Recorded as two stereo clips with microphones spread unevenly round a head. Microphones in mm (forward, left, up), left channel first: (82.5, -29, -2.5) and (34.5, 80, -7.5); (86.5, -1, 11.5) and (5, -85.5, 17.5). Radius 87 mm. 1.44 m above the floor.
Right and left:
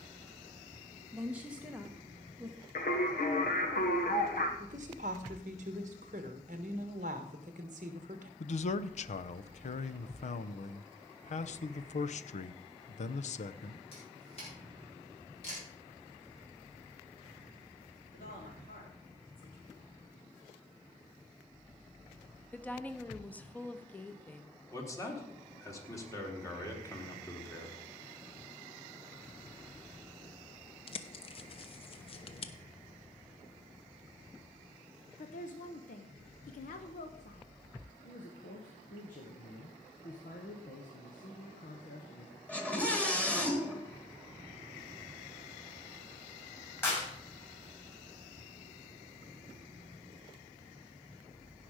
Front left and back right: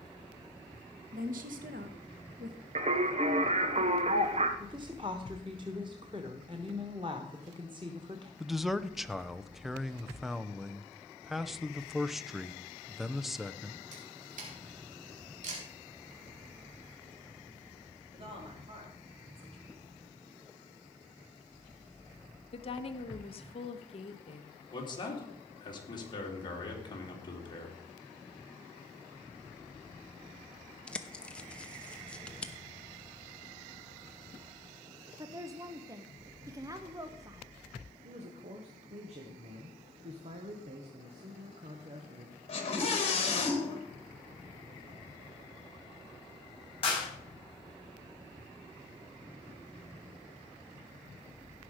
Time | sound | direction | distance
1.1 | a woman speaking | 165° right | 1.1 m
2.8 | singing | 105° right | 1.3 m
4.6 | a woman speaking | 160° left | 1.2 m
8.4 | a man speaking | 45° right | 0.7 m
13.9 | a camera shutter | 125° right | 3.5 m
18.1 | a woman speaking | 95° right | 4 m
22.5 | a woman speaking | 10° left | 1.2 m
24.7 | a man speaking | 5° right | 3.5 m
30.9 | a bird | 35° right | 1.1 m
35.2 | a woman speaking | 75° right | 0.9 m
38.0 | a man speaking | 105° right | 1.4 m
42.5 | a scream | 10° left | 3.5 m
46.8 | a clap | 5° left | 8.5 m